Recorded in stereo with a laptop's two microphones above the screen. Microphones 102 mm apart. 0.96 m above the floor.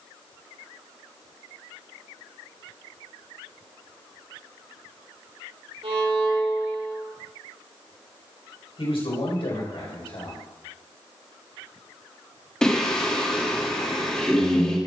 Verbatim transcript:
He was the one Democrat in town.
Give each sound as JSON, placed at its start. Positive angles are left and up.
{"t": 5.8, "sound": "a violin", "side_deg": -80, "distance_m": 3.5}
{"t": 8.8, "sound": "a man speaking", "side_deg": 65, "distance_m": 4.0}
{"t": 12.6, "sound": "singing", "side_deg": 5, "distance_m": 1.6}